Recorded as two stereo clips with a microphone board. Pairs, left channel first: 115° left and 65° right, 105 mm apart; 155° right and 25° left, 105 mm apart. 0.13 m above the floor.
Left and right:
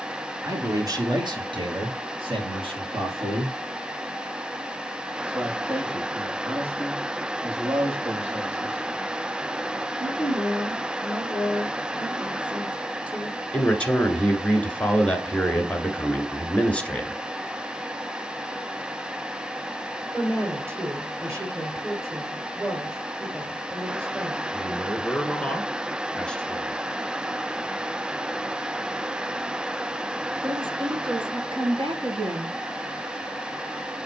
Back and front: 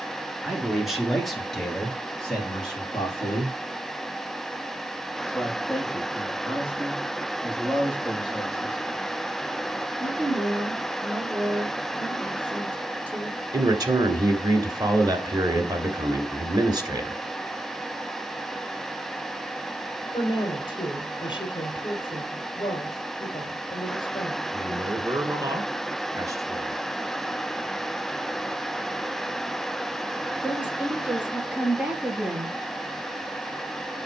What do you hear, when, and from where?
0.4 s a man speaking: 55° right, 1.6 m; by 3.5 s 80° right, 4 m
5.3 s a man speaking: 65° right, 5.5 m
10.0 s a woman speaking: 20° right, 1.6 m
13.5 s a man speaking: 40° left, 1.6 m
20.1 s a woman speaking: 120° right, 2.5 m
24.5 s a man speaking: 40° left, 1.2 m
30.4 s a woman speaking: 55° right, 2 m